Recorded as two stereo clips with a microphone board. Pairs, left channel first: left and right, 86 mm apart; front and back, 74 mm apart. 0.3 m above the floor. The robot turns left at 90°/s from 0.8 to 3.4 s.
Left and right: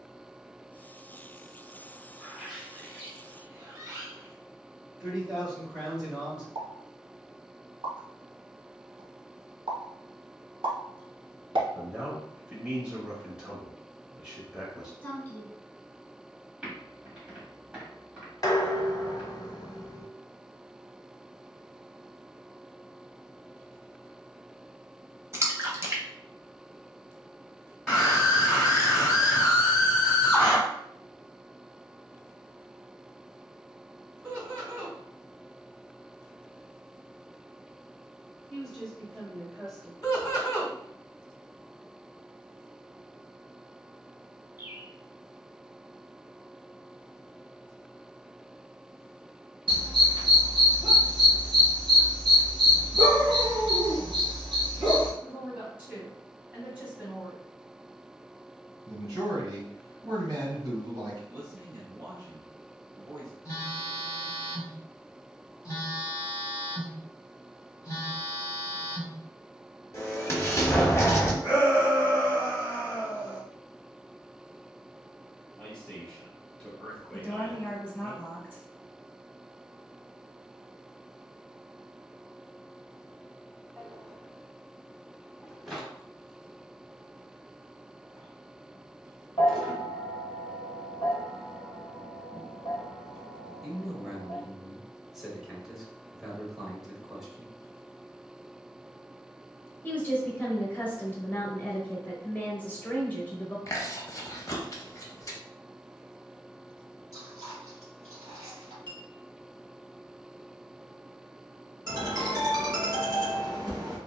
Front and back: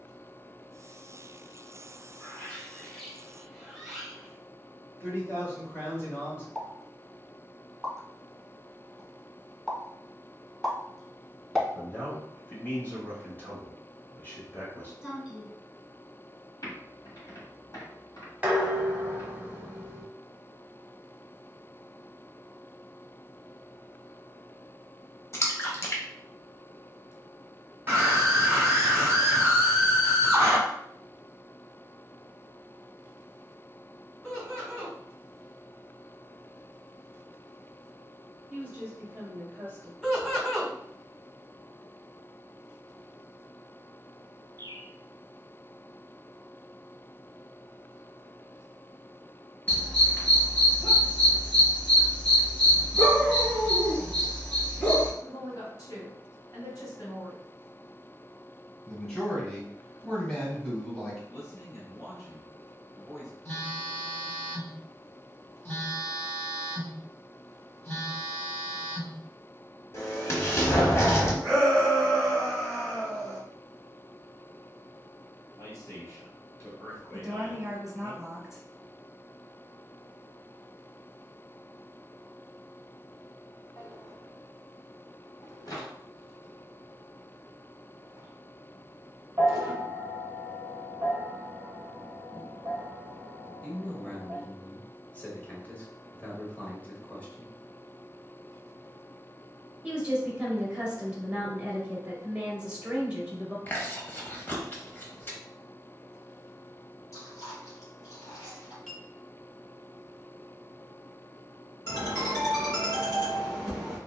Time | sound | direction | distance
2.2 | a bird | 20° left | 1.1 m
5.0 | a man speaking | 15° right | 1.8 m
6.5 | a pop | 85° right | 0.7 m
11.8 | a man speaking | 20° right | 1.2 m
15.0 | a woman speaking | 115° left | 1.1 m
16.6 | typing on a keyboard | 15° right | 1.3 m
18.4 | dishes clattering | 110° left | 0.8 m
25.3 | a splash | 40° right | 0.7 m
27.9 | a scream | 165° left | 1.2 m
34.2 | laughter | 75° right | 1.2 m
38.5 | a woman speaking | 165° left | 1.2 m
40.0 | laughter | 65° left | 1.7 m
44.6 | a bird | 155° right | 0.7 m
49.7 | a dog barking | 65° right | 1.8 m
55.2 | a woman speaking | 20° right | 1.9 m
58.9 | a man speaking | 70° right | 1.7 m
61.3 | a man speaking | 35° right | 1.7 m
63.5 | a phone buzzing | 50° left | 1.3 m
69.9 | an explosion | 40° left | 0.9 m
71.4 | a shout | 70° left | 1.2 m
75.6 | a man speaking | 15° left | 1.5 m
77.1 | a woman speaking | 100° left | 1.1 m
83.8 | a drawer | straight ahead | 1.1 m
89.4 | a bell | 125° left | 0.7 m
93.6 | a man speaking | 10° right | 0.9 m
99.8 | a woman speaking | 125° left | 0.9 m
103.7 | chewing | 50° left | 0.6 m
107.1 | chewing | 45° right | 1.9 m
108.9 | a clink | 90° right | 1.0 m
111.9 | a ringtone | 45° right | 1.9 m